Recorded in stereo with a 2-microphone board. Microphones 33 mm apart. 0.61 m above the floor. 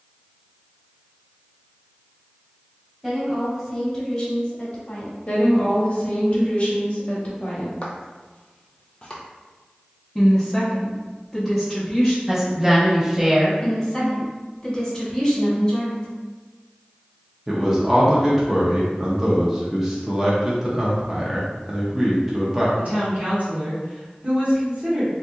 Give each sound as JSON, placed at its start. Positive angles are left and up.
{"t": 3.0, "sound": "a woman speaking", "side_deg": -15, "distance_m": 1.2}
{"t": 5.3, "sound": "a woman speaking", "side_deg": 35, "distance_m": 1.1}
{"t": 7.8, "sound": "footsteps", "side_deg": 40, "distance_m": 0.8}
{"t": 10.2, "sound": "a woman speaking", "side_deg": 5, "distance_m": 0.7}
{"t": 12.3, "sound": "a woman speaking", "side_deg": -20, "distance_m": 1.0}
{"t": 13.6, "sound": "a woman speaking", "side_deg": 15, "distance_m": 1.8}
{"t": 17.5, "sound": "a man speaking", "side_deg": -15, "distance_m": 0.6}
{"t": 22.8, "sound": "a woman speaking", "side_deg": -45, "distance_m": 1.7}